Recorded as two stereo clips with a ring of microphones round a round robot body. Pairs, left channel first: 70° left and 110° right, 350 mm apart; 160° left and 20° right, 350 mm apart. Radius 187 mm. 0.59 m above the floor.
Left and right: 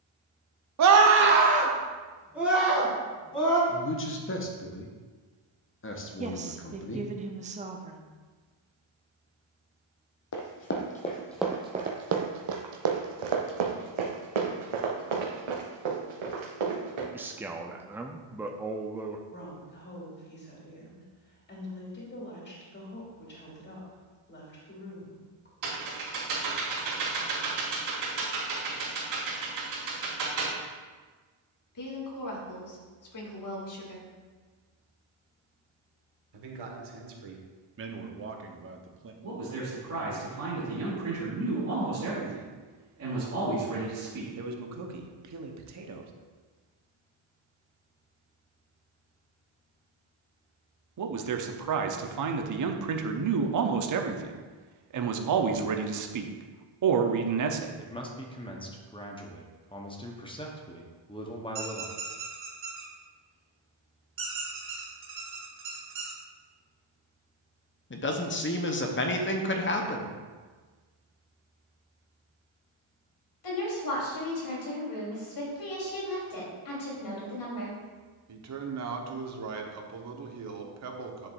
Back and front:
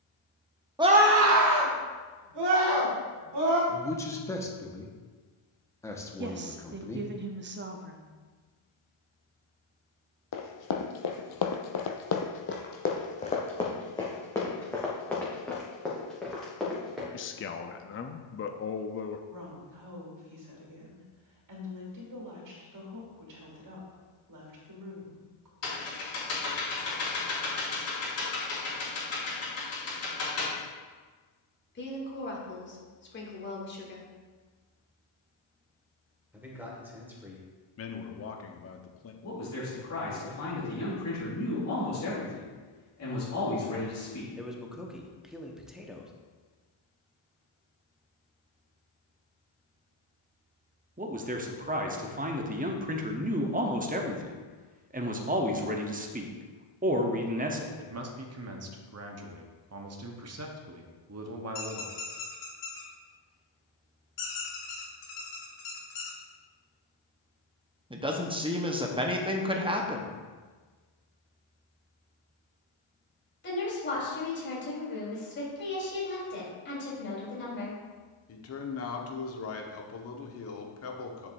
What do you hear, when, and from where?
0.8 s a scream: 100° right, 1.0 m; by 3.6 s 20° right, 3.5 m
3.7 s a man speaking: 80° left, 1.1 m
6.2 s a woman speaking: 55° right, 0.7 m
10.3 s running footsteps: 115° left, 1.1 m; by 17.0 s 110° right, 3.5 m
17.1 s a man speaking: 170° left, 0.6 m
19.3 s a woman speaking: 5° left, 3 m
25.6 s typing on a keyboard: 150° right, 4 m
31.8 s a woman speaking: 100° left, 2 m
36.3 s a man speaking: 105° right, 1.8 m
37.8 s a man speaking: 160° right, 1.0 m
39.2 s a man speaking: 160° right, 2.5 m
44.4 s a man speaking: 110° right, 1.1 m
51.0 s a man speaking: 85° right, 0.9 m
57.8 s a man speaking: 5° right, 1.0 m
61.5 s a squeak: 170° right, 1.8 m
67.9 s a man speaking: 45° left, 1.0 m
73.4 s a woman speaking: 95° left, 3.5 m
78.3 s a man speaking: 155° right, 1.3 m